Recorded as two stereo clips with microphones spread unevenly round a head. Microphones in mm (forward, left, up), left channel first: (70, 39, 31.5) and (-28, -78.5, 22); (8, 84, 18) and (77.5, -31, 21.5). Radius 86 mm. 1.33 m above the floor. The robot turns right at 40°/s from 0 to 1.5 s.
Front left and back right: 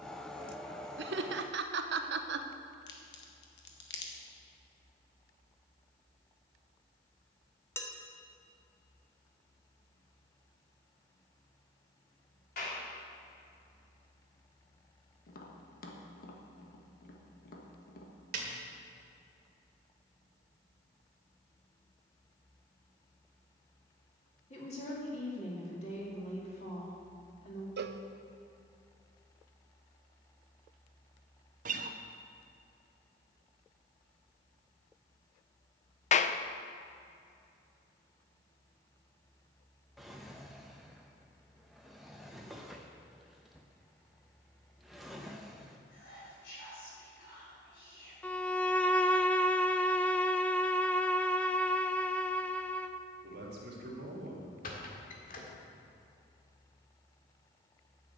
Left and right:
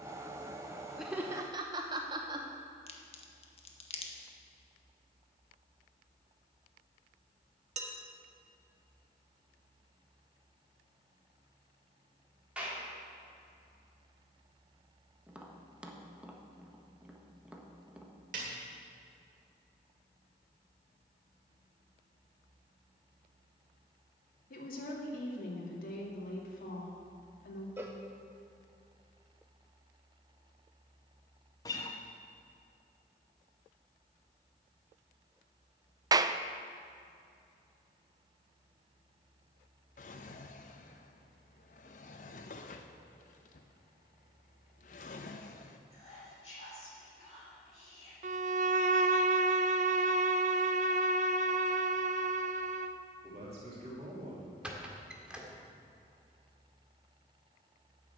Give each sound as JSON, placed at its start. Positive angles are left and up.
{"t": 1.0, "sound": "laughter", "azimuth_deg": -150, "distance_m": 0.9}
{"t": 2.9, "sound": "a crack", "azimuth_deg": 75, "distance_m": 1.4}
{"t": 7.8, "sound": "dishes clattering", "azimuth_deg": -25, "distance_m": 1.4}
{"t": 12.6, "sound": "a clap", "azimuth_deg": 20, "distance_m": 3.5}
{"t": 15.3, "sound": "tapping", "azimuth_deg": 25, "distance_m": 1.4}
{"t": 18.3, "sound": "a snare drum", "azimuth_deg": -105, "distance_m": 2.0}
{"t": 24.5, "sound": "a woman speaking", "azimuth_deg": 105, "distance_m": 2.5}
{"t": 27.8, "sound": "a cowbell", "azimuth_deg": -135, "distance_m": 0.6}
{"t": 31.6, "sound": "a guitar", "azimuth_deg": -170, "distance_m": 0.7}
{"t": 36.1, "sound": "a clap", "azimuth_deg": 5, "distance_m": 0.6}
{"t": 40.0, "sound": "a drawer", "azimuth_deg": 140, "distance_m": 0.6}
{"t": 45.9, "sound": "whispering", "azimuth_deg": 75, "distance_m": 3.5}
{"t": 48.2, "sound": "a violin", "azimuth_deg": -30, "distance_m": 0.6}
{"t": 53.2, "sound": "a man speaking", "azimuth_deg": -115, "distance_m": 2.5}
{"t": 54.6, "sound": "a squeak", "azimuth_deg": 25, "distance_m": 1.8}